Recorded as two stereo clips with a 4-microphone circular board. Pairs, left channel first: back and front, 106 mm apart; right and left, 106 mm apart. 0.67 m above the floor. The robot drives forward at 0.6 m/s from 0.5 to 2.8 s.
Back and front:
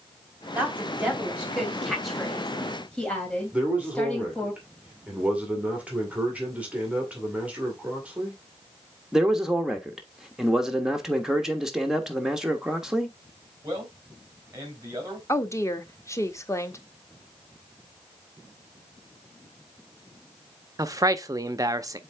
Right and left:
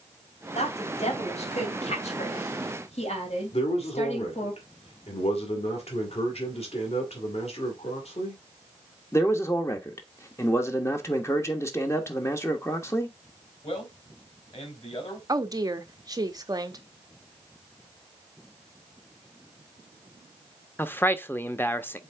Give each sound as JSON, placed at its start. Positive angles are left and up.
{"t": 0.6, "sound": "a woman speaking", "azimuth_deg": -70, "distance_m": 3.0}
{"t": 3.5, "sound": "a man speaking", "azimuth_deg": -75, "distance_m": 2.0}
{"t": 9.1, "sound": "a man speaking", "azimuth_deg": -80, "distance_m": 1.1}
{"t": 13.6, "sound": "a man speaking", "azimuth_deg": -60, "distance_m": 3.0}
{"t": 15.3, "sound": "a woman speaking", "azimuth_deg": 130, "distance_m": 0.9}
{"t": 20.8, "sound": "a man speaking", "azimuth_deg": -30, "distance_m": 0.6}